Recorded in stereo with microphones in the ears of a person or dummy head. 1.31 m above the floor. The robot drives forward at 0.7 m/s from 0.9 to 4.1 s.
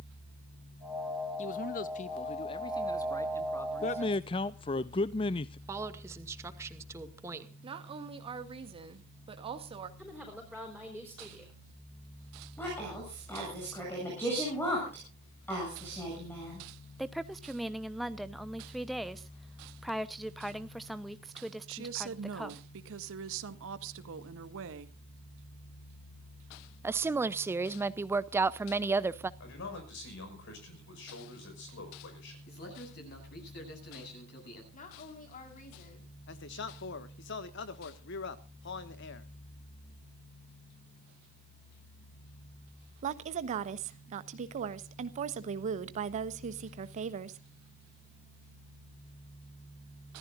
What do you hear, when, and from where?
1.4 s a man speaking: 40° left (ahead or behind), 0.6 m; by 4.8 s 15° left (ahead or behind), 1.8 m
3.8 s a man speaking: 35° left (ahead or behind), 0.6 m
5.7 s a woman speaking: 15° right (ahead or behind), 2 m
7.6 s a woman speaking: 30° right (ahead or behind), 1.9 m
10.0 s a woman speaking: 5° left (ahead or behind), 4.5 m
12.6 s a woman speaking: 15° left (ahead or behind), 8 m
17.0 s a woman speaking: 5° left (ahead or behind), 0.9 m
21.7 s a woman speaking: 75° right (ahead or behind), 1.5 m
26.8 s a woman speaking: 10° right (ahead or behind), 0.6 m
29.4 s a man speaking: 75° left (ahead or behind), 6 m
32.5 s a man speaking: 55° left (ahead or behind), 8.5 m
34.7 s a woman speaking: 50° left (ahead or behind), 4 m
36.3 s a man speaking: 70° left (ahead or behind), 1.7 m
43.0 s a woman speaking: 40° right (ahead or behind), 1.1 m